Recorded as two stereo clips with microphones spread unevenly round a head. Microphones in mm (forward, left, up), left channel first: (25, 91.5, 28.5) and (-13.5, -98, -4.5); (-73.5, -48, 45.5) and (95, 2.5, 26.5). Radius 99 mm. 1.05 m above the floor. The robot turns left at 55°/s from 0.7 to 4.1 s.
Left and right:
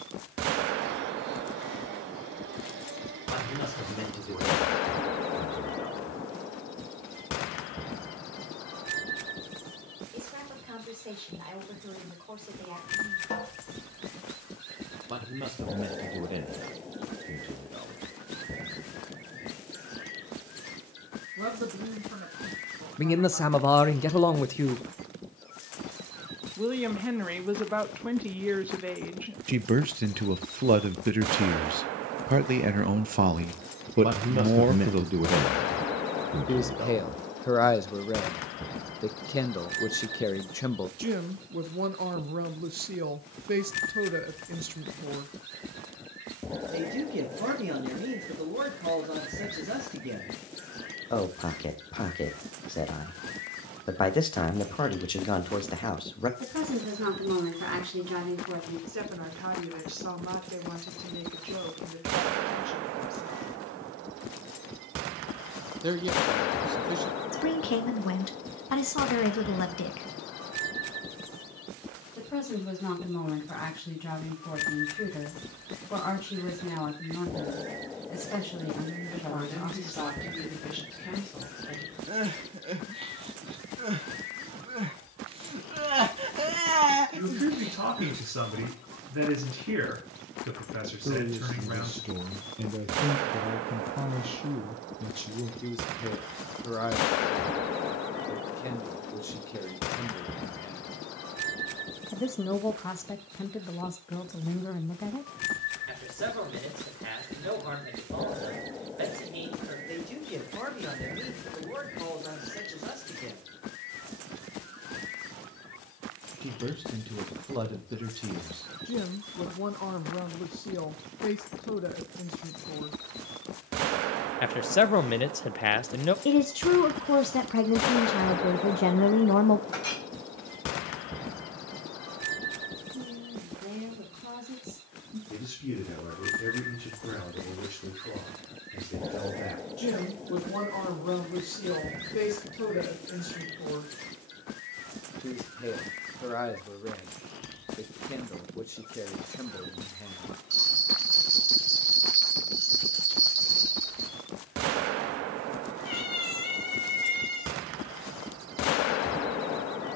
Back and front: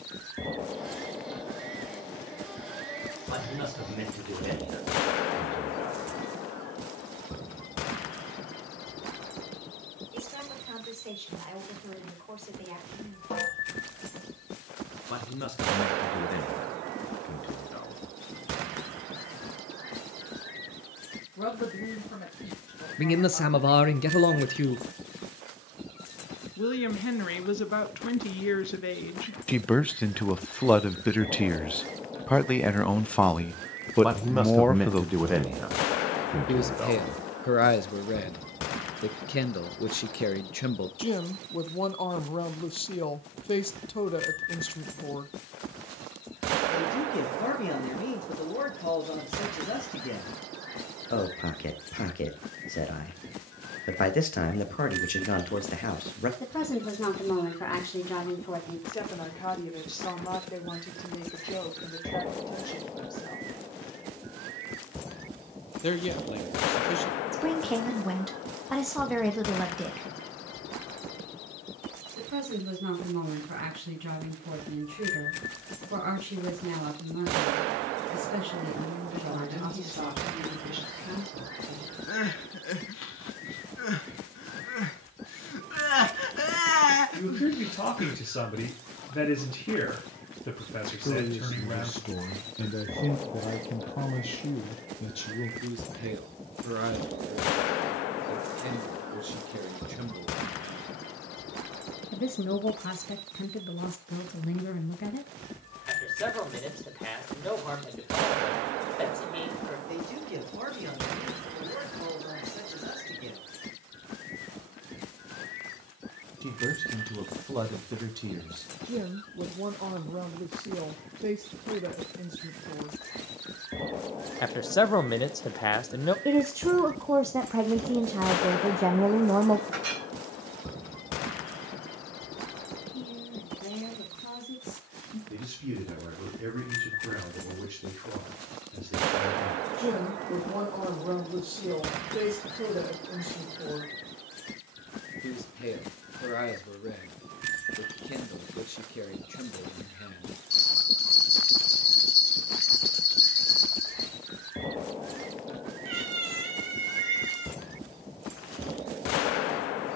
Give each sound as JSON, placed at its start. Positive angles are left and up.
{"t": 3.3, "sound": "a man speaking", "azimuth_deg": 55, "distance_m": 4.5}
{"t": 10.1, "sound": "a woman speaking", "azimuth_deg": -40, "distance_m": 4.0}
{"t": 13.3, "sound": "a cupboard door", "azimuth_deg": 135, "distance_m": 1.4}
{"t": 15.1, "sound": "a man speaking", "azimuth_deg": -155, "distance_m": 1.1}
{"t": 21.4, "sound": "a woman speaking", "azimuth_deg": -130, "distance_m": 1.6}
{"t": 23.0, "sound": "a man speaking", "azimuth_deg": 160, "distance_m": 0.6}
{"t": 26.6, "sound": "a woman speaking", "azimuth_deg": 180, "distance_m": 0.8}
{"t": 29.5, "sound": "a man speaking", "azimuth_deg": -80, "distance_m": 0.6}
{"t": 34.0, "sound": "a man speaking", "azimuth_deg": -70, "distance_m": 0.6}
{"t": 36.5, "sound": "a man speaking", "azimuth_deg": 155, "distance_m": 0.5}
{"t": 41.0, "sound": "a woman speaking", "azimuth_deg": -105, "distance_m": 0.8}
{"t": 46.7, "sound": "a man speaking", "azimuth_deg": -120, "distance_m": 1.6}
{"t": 51.1, "sound": "a man speaking", "azimuth_deg": 150, "distance_m": 1.2}
{"t": 56.4, "sound": "a woman speaking", "azimuth_deg": -90, "distance_m": 3.0}
{"t": 58.9, "sound": "a woman speaking", "azimuth_deg": -95, "distance_m": 3.0}
{"t": 65.8, "sound": "a man speaking", "azimuth_deg": -130, "distance_m": 0.8}
{"t": 67.3, "sound": "a woman speaking", "azimuth_deg": 105, "distance_m": 1.5}
{"t": 72.2, "sound": "a woman speaking", "azimuth_deg": 5, "distance_m": 5.0}
{"t": 79.1, "sound": "a woman speaking", "azimuth_deg": -10, "distance_m": 4.5}
{"t": 82.1, "sound": "crying", "azimuth_deg": -165, "distance_m": 0.8}
{"t": 87.1, "sound": "a man speaking", "azimuth_deg": -100, "distance_m": 2.5}
{"t": 91.0, "sound": "a man speaking", "azimuth_deg": -120, "distance_m": 0.9}
{"t": 95.6, "sound": "a man speaking", "azimuth_deg": 0, "distance_m": 1.7}
{"t": 102.1, "sound": "a woman speaking", "azimuth_deg": 155, "distance_m": 1.1}
{"t": 105.9, "sound": "a man speaking", "azimuth_deg": -80, "distance_m": 4.0}
{"t": 109.9, "sound": "a man speaking", "azimuth_deg": -15, "distance_m": 3.5}
{"t": 116.4, "sound": "a man speaking", "azimuth_deg": -45, "distance_m": 1.4}
{"t": 118.8, "sound": "a woman speaking", "azimuth_deg": 55, "distance_m": 0.9}
{"t": 124.4, "sound": "a man speaking", "azimuth_deg": 130, "distance_m": 0.5}
{"t": 126.2, "sound": "a woman speaking", "azimuth_deg": 80, "distance_m": 0.7}
{"t": 129.7, "sound": "a clink", "azimuth_deg": 10, "distance_m": 5.0}
{"t": 132.9, "sound": "a woman speaking", "azimuth_deg": -140, "distance_m": 2.5}
{"t": 135.3, "sound": "a man speaking", "azimuth_deg": 25, "distance_m": 3.5}
{"t": 139.8, "sound": "a woman speaking", "azimuth_deg": 75, "distance_m": 3.5}
{"t": 145.2, "sound": "a man speaking", "azimuth_deg": 160, "distance_m": 1.3}
{"t": 150.5, "sound": "a bell", "azimuth_deg": -135, "distance_m": 2.0}
{"t": 155.8, "sound": "a cat meowing", "azimuth_deg": 35, "distance_m": 3.0}